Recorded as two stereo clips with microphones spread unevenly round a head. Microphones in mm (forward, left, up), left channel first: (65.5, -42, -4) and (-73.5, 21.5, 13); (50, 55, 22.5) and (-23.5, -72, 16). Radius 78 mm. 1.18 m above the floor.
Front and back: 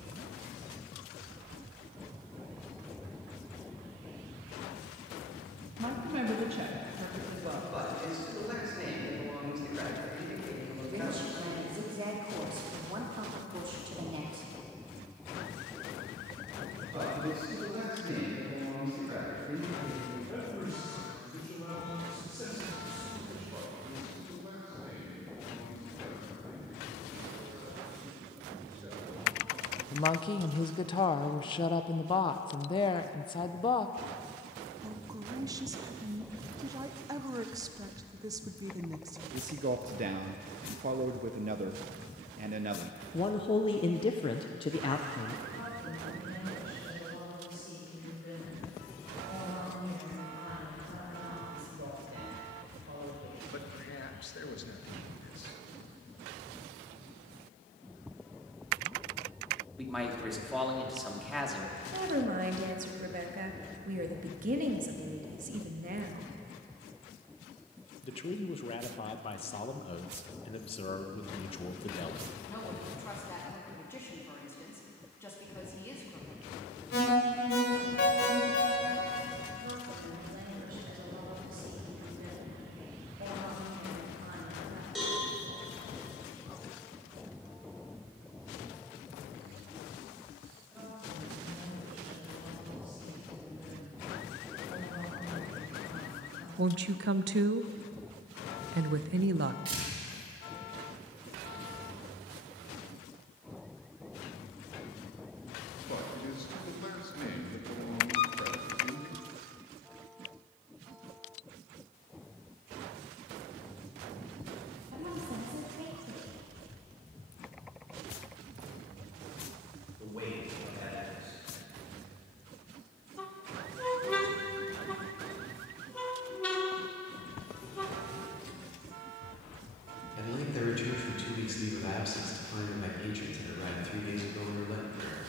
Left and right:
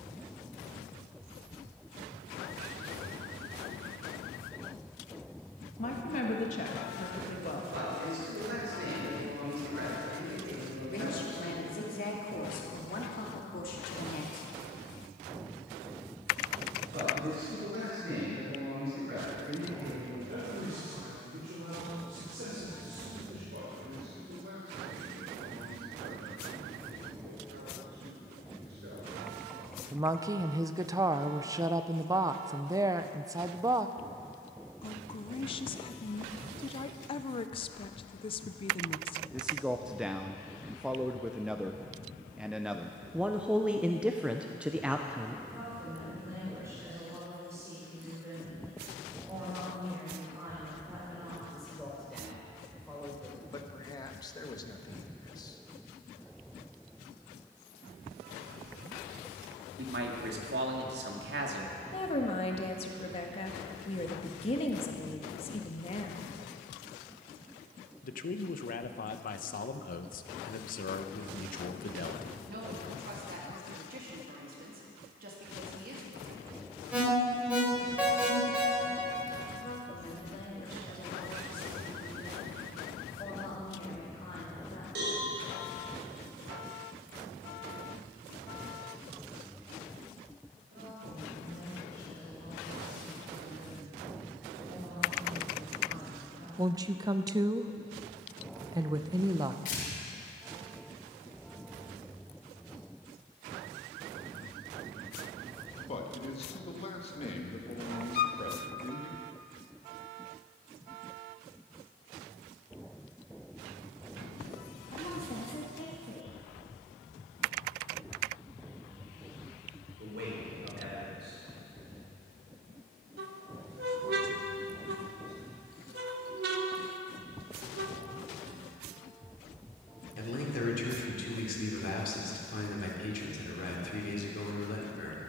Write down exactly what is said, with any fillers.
Mike remembered the check perfectly well. Rich ran a zigzag course from one clump of bush to the next. The monkey and his guitar were shut up in the box, and there, inside the box... Oh, gracious heaven, did I ever expect that this would be the next? This gulped down, followed with another and another. One wholly indifferent to the outcome. But perhaps there was nothing. We might risk falling into some chasm. Never mind, answered Rebecca. We are the beginning slaves, even now. The treaty was ratified by solemn oaths and observed with mutual fidelity. No one can trust that tradition, for instance, just because he is Won't you come too? And with any luck. But it is to the last name that belongs the present. The weight of evidence. At length I returned from two weeks' leave of absence to find that my patrons had arrived three days ago in their letter prayer.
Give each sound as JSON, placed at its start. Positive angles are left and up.
{"t": 5.8, "sound": "a woman speaking", "azimuth_deg": 100, "distance_m": 1.9}
{"t": 7.7, "sound": "a man speaking", "azimuth_deg": -120, "distance_m": 5.0}
{"t": 10.9, "sound": "a woman speaking", "azimuth_deg": 95, "distance_m": 2.5}
{"t": 16.9, "sound": "a man speaking", "azimuth_deg": -145, "distance_m": 6.0}
{"t": 20.3, "sound": "a man speaking", "azimuth_deg": -95, "distance_m": 3.5}
{"t": 23.5, "sound": "a man speaking", "azimuth_deg": -135, "distance_m": 4.0}
{"t": 29.9, "sound": "a woman speaking", "azimuth_deg": -65, "distance_m": 0.6}
{"t": 34.8, "sound": "a woman speaking", "azimuth_deg": 95, "distance_m": 0.6}
{"t": 39.3, "sound": "a man speaking", "azimuth_deg": 160, "distance_m": 0.5}
{"t": 43.1, "sound": "a man speaking", "azimuth_deg": -45, "distance_m": 0.7}
{"t": 45.5, "sound": "a woman speaking", "azimuth_deg": -50, "distance_m": 4.5}
{"t": 51.5, "sound": "a man speaking", "azimuth_deg": 145, "distance_m": 3.5}
{"t": 53.5, "sound": "a man speaking", "azimuth_deg": -5, "distance_m": 1.2}
{"t": 59.8, "sound": "a man speaking", "azimuth_deg": -115, "distance_m": 1.9}
{"t": 61.9, "sound": "a woman speaking", "azimuth_deg": 115, "distance_m": 1.2}
{"t": 68.0, "sound": "a man speaking", "azimuth_deg": 30, "distance_m": 0.8}
{"t": 72.5, "sound": "a woman speaking", "azimuth_deg": -100, "distance_m": 2.0}
{"t": 76.9, "sound": "an alarm", "azimuth_deg": -40, "distance_m": 5.0}
{"t": 79.6, "sound": "a woman speaking", "azimuth_deg": 120, "distance_m": 2.5}
{"t": 85.0, "sound": "a cowbell", "azimuth_deg": -115, "distance_m": 6.0}
{"t": 90.7, "sound": "a woman speaking", "azimuth_deg": -125, "distance_m": 5.5}
{"t": 96.6, "sound": "a woman speaking", "azimuth_deg": 175, "distance_m": 0.5}
{"t": 99.7, "sound": "tearing paper", "azimuth_deg": 100, "distance_m": 4.0}
{"t": 105.9, "sound": "a man speaking", "azimuth_deg": 10, "distance_m": 1.6}
{"t": 108.2, "sound": "a violin", "azimuth_deg": 30, "distance_m": 0.7}
{"t": 114.9, "sound": "a woman speaking", "azimuth_deg": 110, "distance_m": 1.6}
{"t": 120.0, "sound": "a man speaking", "azimuth_deg": -135, "distance_m": 5.5}
{"t": 123.2, "sound": "a squeak", "azimuth_deg": -105, "distance_m": 1.1}
{"t": 128.5, "sound": "a drawer", "azimuth_deg": -170, "distance_m": 2.0}
{"t": 130.2, "sound": "a man speaking", "azimuth_deg": 30, "distance_m": 3.0}